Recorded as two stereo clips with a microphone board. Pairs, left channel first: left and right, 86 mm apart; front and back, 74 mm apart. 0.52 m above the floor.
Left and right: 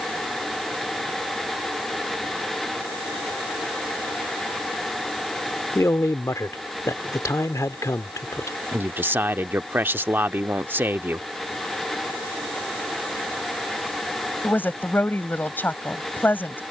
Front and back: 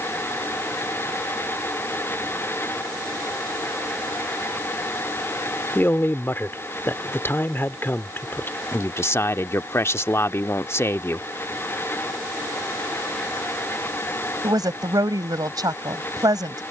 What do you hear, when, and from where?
5.8 s a man speaking: 50° left
8.7 s a man speaking: 35° right
14.4 s a woman speaking: 155° left